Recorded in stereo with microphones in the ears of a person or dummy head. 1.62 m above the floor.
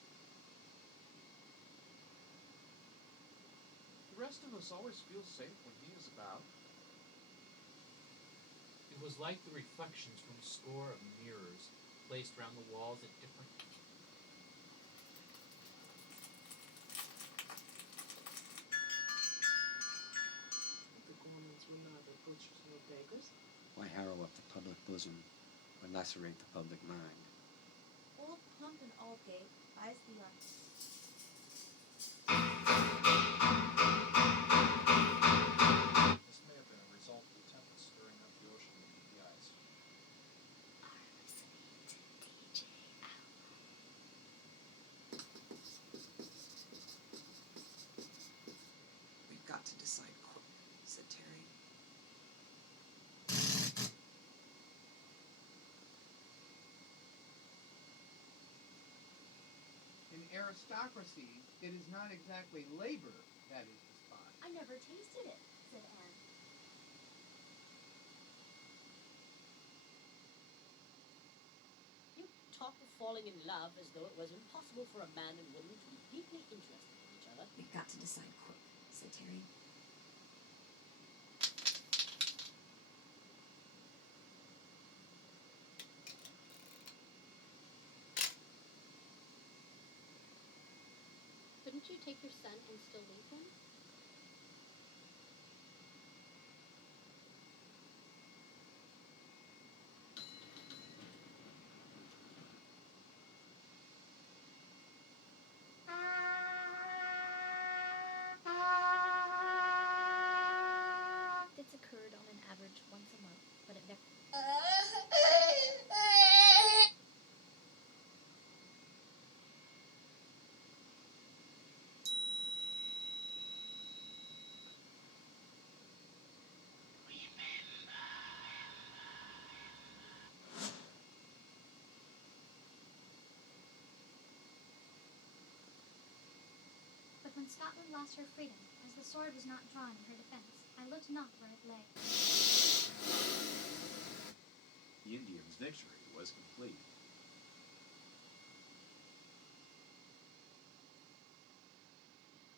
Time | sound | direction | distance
4.1 | a man speaking | 5° left (ahead or behind) | 0.6 m
8.9 | a man speaking | 5° right (ahead or behind) | 1.0 m
13.6 | crumpling | 60° left (ahead or behind) | 1.4 m
18.7 | a doorbell | 80° left | 1.4 m
20.9 | a woman speaking | 70° right (ahead or behind) | 1.0 m
23.8 | a man speaking | 65° left (ahead or behind) | 0.6 m
28.2 | a woman speaking | 45° right (ahead or behind) | 0.9 m
30.4 | cutlery clinking | 60° left (ahead or behind) | 1.5 m
32.3 | hammering | 65° left (ahead or behind) | 1.6 m
36.2 | a man speaking | 55° left (ahead or behind) | 1.3 m
40.8 | whispering | 60° left (ahead or behind) | 1.2 m
45.1 | writing | 60° right (ahead or behind) | 1.0 m
49.3 | a woman speaking | 70° right (ahead or behind) | 0.8 m
53.3 | a drill | 20° left (ahead or behind) | 1.0 m
60.1 | a man speaking | 60° left (ahead or behind) | 1.4 m
64.4 | a woman speaking | 80° left | 1.2 m
72.2 | a man speaking | 25° left (ahead or behind) | 0.6 m
77.6 | a woman speaking | 70° left (ahead or behind) | 1.6 m
81.4 | a pop | 30° right (ahead or behind) | 1.0 m
85.8 | a camera shutter | 45° left (ahead or behind) | 0.8 m
91.7 | a woman speaking | 30° left (ahead or behind) | 0.7 m
100.2 | a bell | 60° left (ahead or behind) | 0.6 m
105.9 | a trumpet | 65° left (ahead or behind) | 1.6 m
108.5 | a trumpet | 70° left (ahead or behind) | 1.0 m
111.5 | a woman speaking | 5° left (ahead or behind) | 0.5 m
114.3 | a baby crying | 15° right (ahead or behind) | 0.7 m
122.0 | a chime | 35° right (ahead or behind) | 0.7 m
126.7 | whispering | 60° right (ahead or behind) | 0.5 m
130.4 | a whoosh | 70° left (ahead or behind) | 0.7 m
137.2 | a woman speaking | 85° left | 1.2 m
142.0 | breathing | 60° left (ahead or behind) | 0.9 m
145.0 | a man speaking | 80° left | 1.0 m